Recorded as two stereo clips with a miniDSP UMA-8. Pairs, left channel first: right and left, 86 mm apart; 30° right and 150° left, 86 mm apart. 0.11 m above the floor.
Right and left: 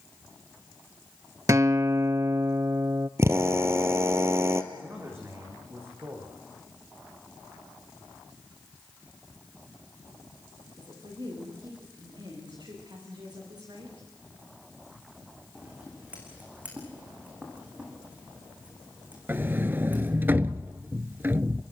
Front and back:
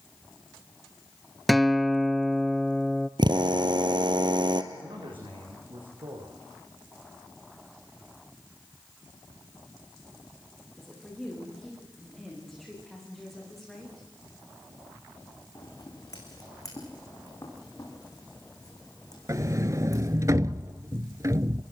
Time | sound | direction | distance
1.5 | a guitar | 60° left | 0.5 m
3.2 | a drill | 145° left | 1.6 m
4.7 | a man speaking | 150° left | 8.5 m
10.8 | a woman speaking | 55° left | 9 m
15.6 | scissors | 15° left | 7.5 m
19.3 | a sliding door | 140° left | 0.6 m